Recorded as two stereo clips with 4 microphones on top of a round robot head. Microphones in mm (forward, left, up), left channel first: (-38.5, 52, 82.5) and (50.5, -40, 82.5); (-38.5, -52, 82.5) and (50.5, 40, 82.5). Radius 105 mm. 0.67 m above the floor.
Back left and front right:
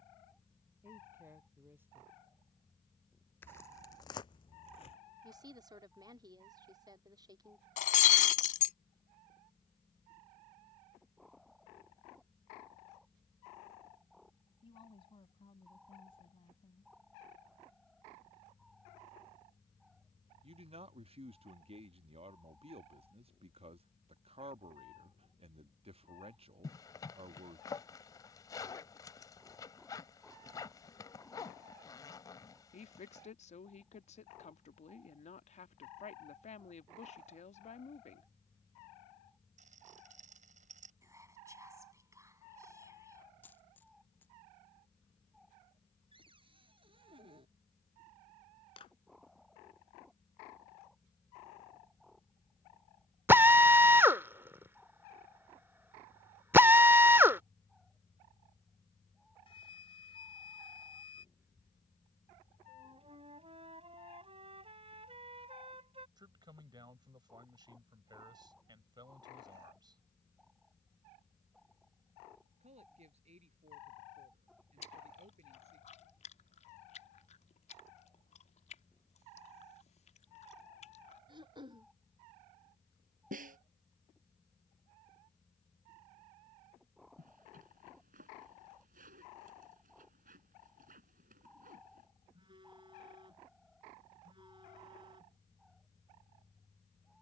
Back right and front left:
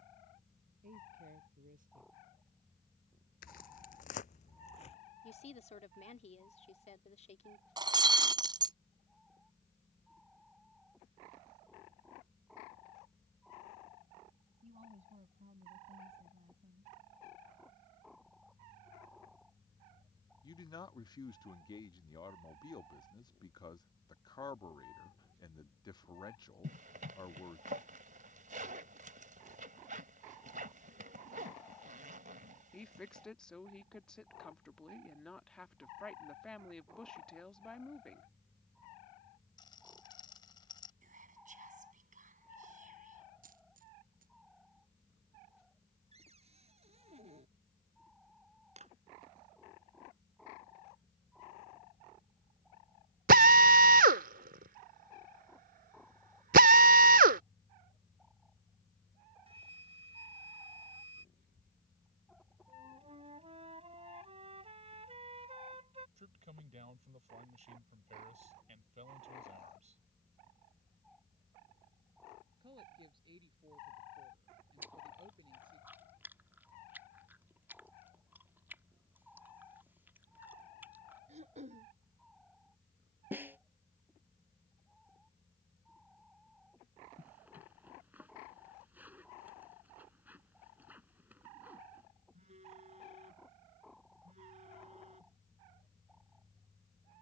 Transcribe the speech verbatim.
a characteristic. You see the sort of man he is, she said with a shaking voice. You always were proud little thing, said Laughlin. You did not refuse to engage in the automobile business because the carburetor and the differential are worth He fixed it so he could sit comfortably and not have to frighten the family of Bushytails by moving. You have just begun, Tripped coming down from the flying machine from Paris and fell into his arms. Cullet gives eighty-four to the quarter, and for the opening sequence.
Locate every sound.
0.8 s a man speaking: 30° left
3.4 s footsteps: 150° right; by 5.0 s straight behind
5.2 s a woman speaking: 105° right
7.8 s breaking glass: 105° left
14.6 s a woman speaking: 85° left
20.4 s a man speaking: 80° right
26.6 s a zipper: 70° left
32.7 s a woman speaking: 140° left
39.6 s a rattle: 75° right
41.0 s whispering: 20° left
43.4 s a dropped coin: 60° left
46.1 s a cupboard door: 5° left
48.8 s a clap: 85° left
53.3 s a drill: 30° left
59.5 s a flute: 90° left
61.4 s a child speaking: 30° left
62.7 s a flute: straight ahead
66.2 s a man speaking: 10° left
72.6 s a woman speaking: 10° right
74.8 s chewing: 120° left
81.3 s throat clearing: 10° left
83.3 s a snare drum: 30° right
87.2 s a zipper: 30° right
92.3 s a phone buzzing: 10° left